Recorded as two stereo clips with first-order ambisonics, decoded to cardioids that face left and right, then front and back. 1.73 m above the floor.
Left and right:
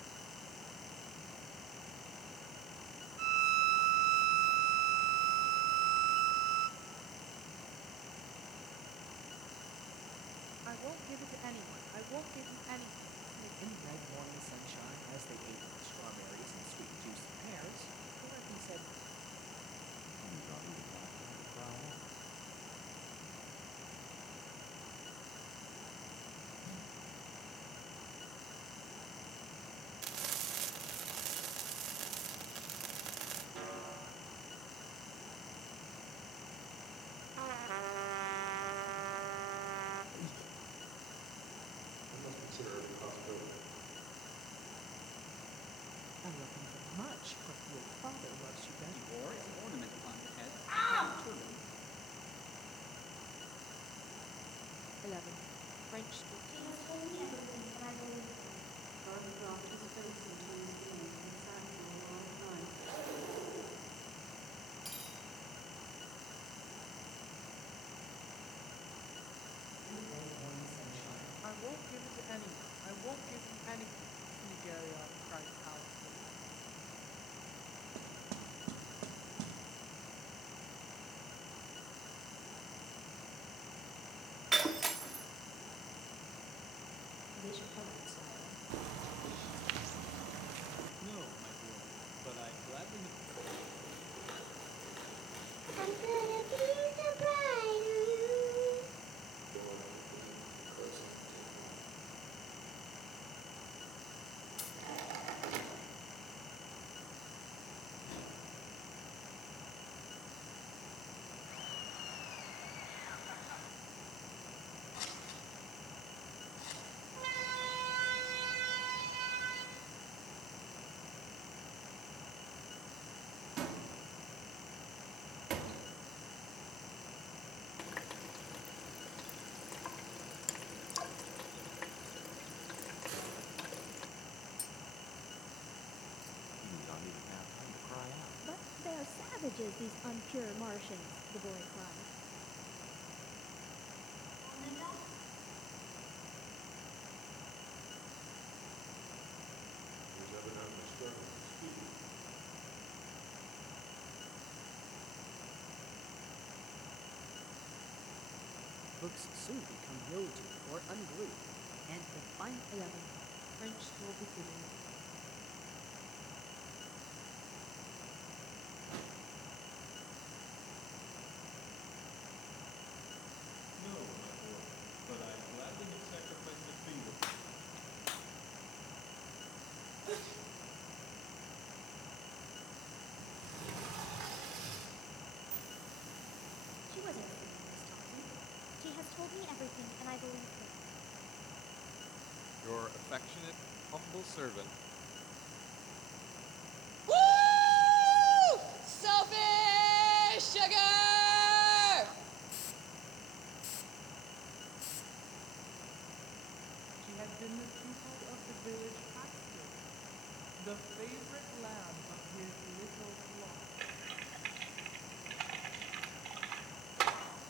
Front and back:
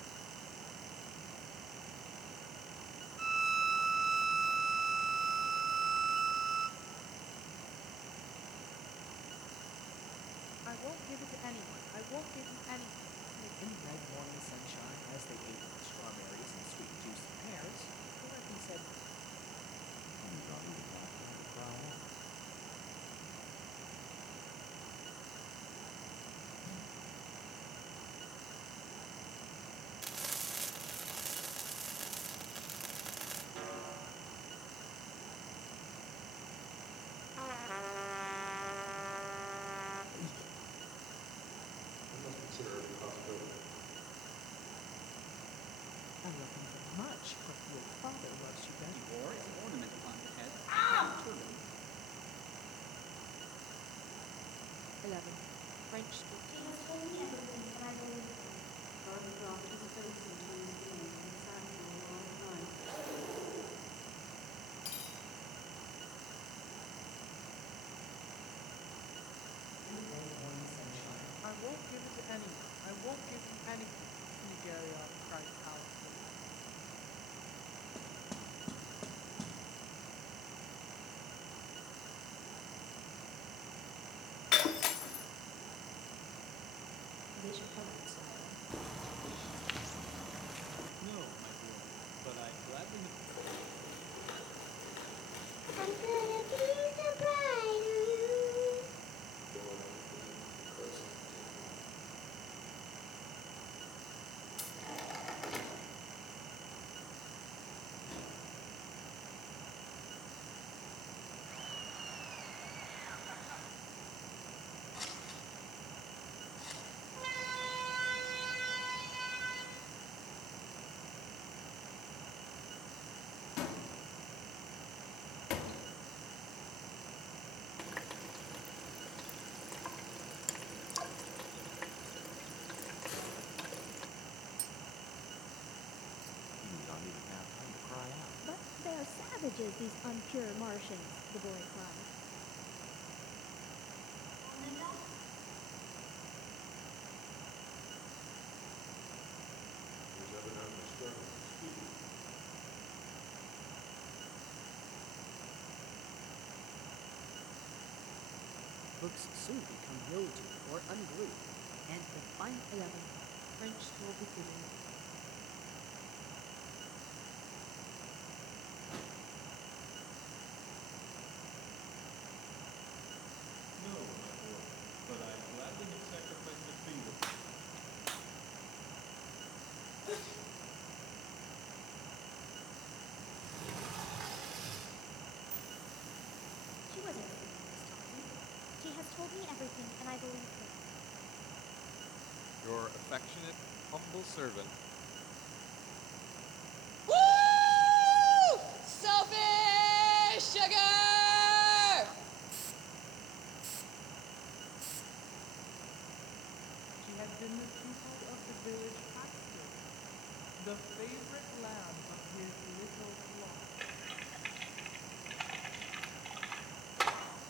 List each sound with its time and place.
3.2 s a violin: 110° right, 0.7 m
10.7 s a woman speaking: 50° right, 1.0 m
13.6 s a man speaking: 45° right, 1.7 m
20.2 s a man speaking: 30° left, 1.5 m
26.6 s a snare drum: 45° left, 5.5 m
30.0 s frying: 110° right, 1.4 m
33.5 s a snare drum: 135° right, 6.5 m
37.4 s a trumpet: 90° right, 0.9 m
40.1 s breathing: 55° left, 0.6 m
42.1 s a man speaking: 130° right, 5.5 m
46.2 s a woman speaking: 20° right, 1.2 m
48.9 s a man speaking: 150° left, 2.5 m
50.7 s a shout: 15° left, 2.5 m
55.0 s a woman speaking: 165° left, 0.5 m
56.5 s a woman speaking: 30° left, 9.5 m
59.0 s a woman speaking: 50° right, 5 m
62.7 s a zipper: 105° right, 9 m
64.8 s cutlery clinking: straight ahead, 3 m
69.9 s a man speaking: 30° left, 9 m
71.4 s a woman speaking: 30° left, 1.4 m
78.0 s knocking: 90° right, 2.5 m
84.5 s breaking glass: 15° right, 1.6 m
87.4 s a woman speaking: 150° left, 3 m
88.7 s a bird: 90° right, 1.1 m
91.0 s a man speaking: 175° right, 1.4 m
93.3 s a rattle: straight ahead, 6.5 m
95.8 s singing: 45° right, 0.5 m
99.5 s a microwave: 85° right, 4 m
104.6 s a dropped coin: 80° left, 1.6 m
108.0 s a whoosh: 75° left, 6 m
111.5 s laughter: 110° left, 0.9 m
114.9 s scissors: 75° left, 6.5 m
117.2 s a siren: 120° right, 2 m; by 119.7 s 100° right, 4.5 m
123.6 s a door slam: 40° right, 2.5 m
127.8 s a running tap: 80° left, 0.8 m
133.1 s a gunshot: 50° right, 7 m
134.6 s tapping: 160° left, 0.9 m
136.6 s a man speaking: 60° left, 1.2 m
138.4 s a woman speaking: 10° left, 0.5 m
144.4 s a woman speaking: 160° left, 5.5 m
150.1 s a man speaking: 60° right, 5 m
159.0 s a man speaking: 165° right, 0.7 m
162.7 s a woman speaking: 175° left, 1.6 m
168.9 s a whoosh: 115° right, 1.3 m
173.8 s a man speaking: 135° left, 2.5 m
177.2 s a gunshot: 115° left, 0.6 m
180.1 s a sneeze: 55° right, 1.5 m
183.2 s a sliding door: 130° right, 5.5 m
185.5 s a hiss: 120° right, 2.5 m
186.9 s a woman speaking: 70° right, 3.5 m
188.8 s a woman speaking: 60° left, 0.8 m
192.6 s a man speaking: 30° left, 0.6 m
197.1 s a shout: 135° right, 0.7 m
202.5 s a hiss: 120° left, 1.2 m
207.0 s a woman speaking: 25° right, 2.5 m
213.8 s typing on a keyboard: 105° right, 1.7 m